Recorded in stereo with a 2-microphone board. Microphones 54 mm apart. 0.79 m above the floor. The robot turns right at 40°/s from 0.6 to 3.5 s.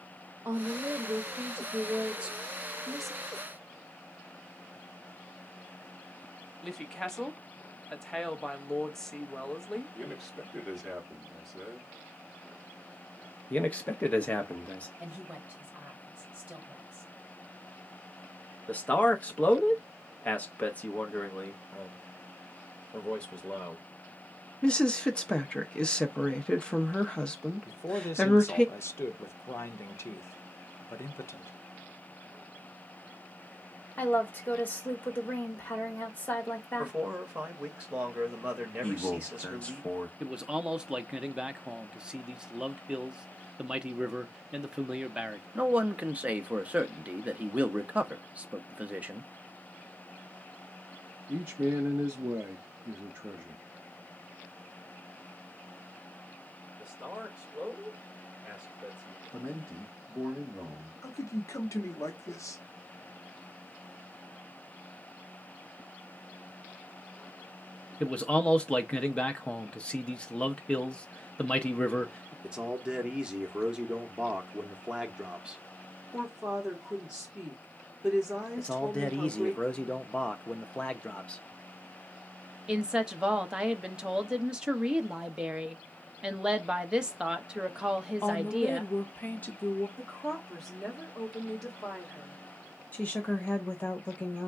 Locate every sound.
0.5 s a woman speaking: 90° right, 0.7 m; by 3.2 s 10° left, 0.7 m
6.6 s a woman speaking: 10° left (ahead or behind), 0.8 m
9.9 s a man speaking: centre (ahead or behind), 1.8 m
13.5 s a man speaking: 25° left (ahead or behind), 0.8 m
15.0 s a woman speaking: 25° right (ahead or behind), 1.7 m
18.7 s a man speaking: 30° left (ahead or behind), 0.8 m
21.7 s a man speaking: 25° left (ahead or behind), 0.6 m
24.6 s a woman speaking: 20° left (ahead or behind), 0.5 m
27.6 s a man speaking: 55° left (ahead or behind), 0.6 m
34.0 s a woman speaking: 30° left (ahead or behind), 1.4 m
36.8 s a man speaking: 25° right (ahead or behind), 1.4 m
38.8 s a man speaking: 25° left (ahead or behind), 0.9 m
40.2 s a man speaking: 15° right (ahead or behind), 0.5 m
45.5 s a man speaking: 25° right (ahead or behind), 0.6 m
51.3 s a man speaking: 35° right (ahead or behind), 0.6 m
56.8 s a man speaking: 15° right (ahead or behind), 2 m
59.3 s a man speaking: 25° left (ahead or behind), 1.7 m
61.0 s a man speaking: 70° left (ahead or behind), 1.0 m
68.0 s a man speaking: 20° left (ahead or behind), 0.6 m
72.4 s a man speaking: 15° right (ahead or behind), 0.8 m
76.1 s a woman speaking: 15° right (ahead or behind), 1.6 m
78.6 s a man speaking: 20° left (ahead or behind), 0.6 m
82.7 s a woman speaking: 15° right (ahead or behind), 0.6 m
88.2 s a woman speaking: 30° left (ahead or behind), 0.7 m
90.0 s a woman speaking: 5° left (ahead or behind), 1.8 m
92.9 s a woman speaking: 30° left (ahead or behind), 0.9 m